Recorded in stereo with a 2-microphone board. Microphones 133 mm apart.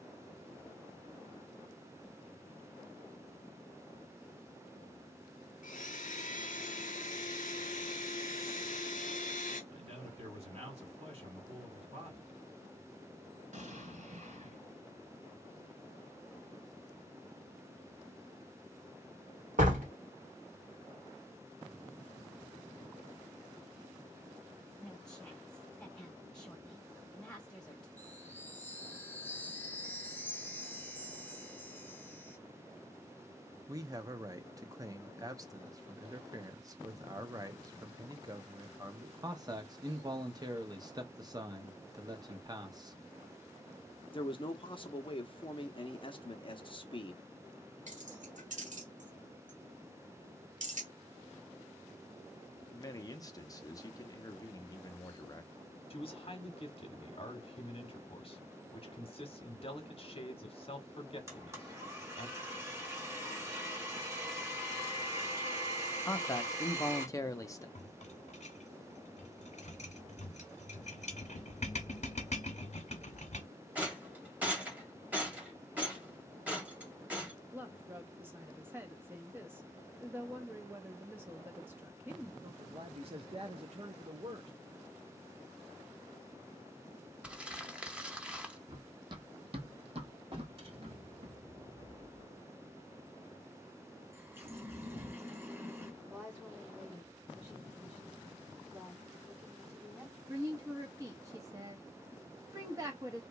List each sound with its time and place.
5.6 s a blender: 80° left, 0.7 m
9.7 s a man speaking: 50° right (ahead or behind), 2 m
13.5 s an explosion: 70° right (ahead or behind), 2.0 m
19.6 s a door slam: 70° right (ahead or behind), 1.1 m
24.8 s a woman speaking: 5° left (ahead or behind), 1.1 m
28.0 s a chime: 15° left (ahead or behind), 0.6 m
33.7 s a man speaking: 25° right (ahead or behind), 0.6 m
39.2 s a man speaking: 30° right (ahead or behind), 0.7 m
44.1 s a man speaking: 40° left (ahead or behind), 0.7 m
47.9 s keys jangling: 70° right (ahead or behind), 1.0 m
52.7 s a man speaking: 30° left (ahead or behind), 0.6 m
55.9 s a man speaking: 45° left (ahead or behind), 1.1 m
61.3 s a blender: 20° right (ahead or behind), 1.2 m
66.1 s a man speaking: 25° left (ahead or behind), 0.6 m
67.8 s a rattle: 60° left (ahead or behind), 1.2 m
73.8 s a rattle: 10° right (ahead or behind), 1.5 m
77.5 s a woman speaking: 15° right (ahead or behind), 0.6 m
82.4 s a man speaking: 45° right (ahead or behind), 0.7 m
87.2 s crumpling: 10° right (ahead or behind), 0.8 m
88.7 s running footsteps: 30° right (ahead or behind), 1.0 m; by 91.3 s 45° right (ahead or behind), 1.2 m
90.3 s a drawer: 45° right (ahead or behind), 1.4 m
94.1 s a running tap: 20° right (ahead or behind), 1.4 m
96.0 s a woman speaking: 15° right (ahead or behind), 1.9 m
100.3 s a woman speaking: 25° right (ahead or behind), 0.9 m